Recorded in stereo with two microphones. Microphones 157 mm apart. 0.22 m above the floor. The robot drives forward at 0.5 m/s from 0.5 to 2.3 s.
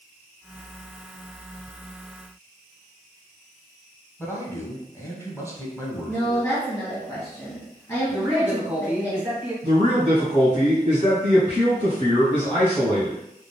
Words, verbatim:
But I do, and you must take my word. No, that's another question. I have the real difficulty is that the the real difficulty is that the appeal to fear is isolated.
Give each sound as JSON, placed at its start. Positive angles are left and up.
{"t": 4.2, "sound": "a man speaking", "side_deg": 20, "distance_m": 1.3}
{"t": 6.1, "sound": "a woman speaking", "side_deg": 20, "distance_m": 1.7}
{"t": 8.1, "sound": "a man speaking", "side_deg": -10, "distance_m": 1.2}
{"t": 9.6, "sound": "a man speaking", "side_deg": 35, "distance_m": 1.2}